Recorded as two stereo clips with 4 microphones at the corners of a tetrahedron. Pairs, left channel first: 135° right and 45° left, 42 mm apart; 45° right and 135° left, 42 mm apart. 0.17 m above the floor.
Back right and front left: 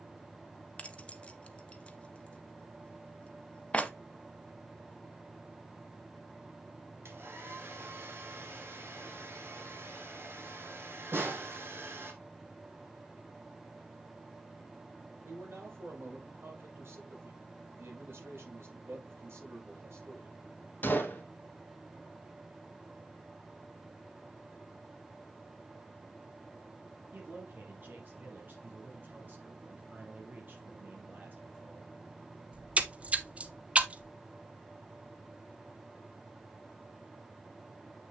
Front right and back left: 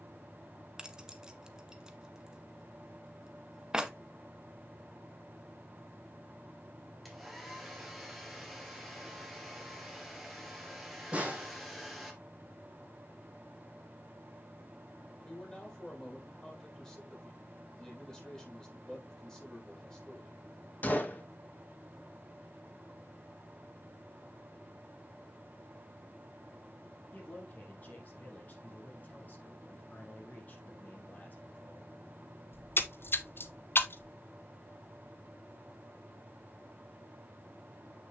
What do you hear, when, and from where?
0.8 s keys jangling: 170° right, 1.1 m
7.0 s a hair dryer: 45° left, 2.5 m
11.1 s a snare drum: 75° left, 2.5 m
15.2 s a man speaking: 30° left, 6 m
20.8 s a gunshot: 90° right, 1.8 m
27.1 s a man speaking: 5° left, 4.5 m
32.5 s a splash: 15° right, 0.8 m